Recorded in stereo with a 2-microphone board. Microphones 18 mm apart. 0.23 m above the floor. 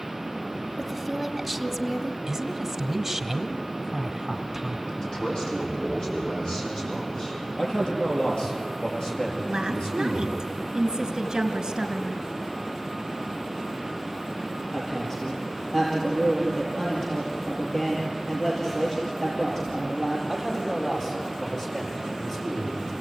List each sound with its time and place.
0.8 s a woman speaking: centre (ahead or behind), 1.2 m
2.3 s a woman speaking: 25° right (ahead or behind), 1.2 m
4.9 s a man speaking: 45° left (ahead or behind), 9.5 m
7.6 s a man speaking: 60° left (ahead or behind), 5 m
9.4 s a woman speaking: 40° right (ahead or behind), 2.5 m
14.7 s a woman speaking: 25° left (ahead or behind), 4.5 m
20.3 s a man speaking: 20° left (ahead or behind), 6.5 m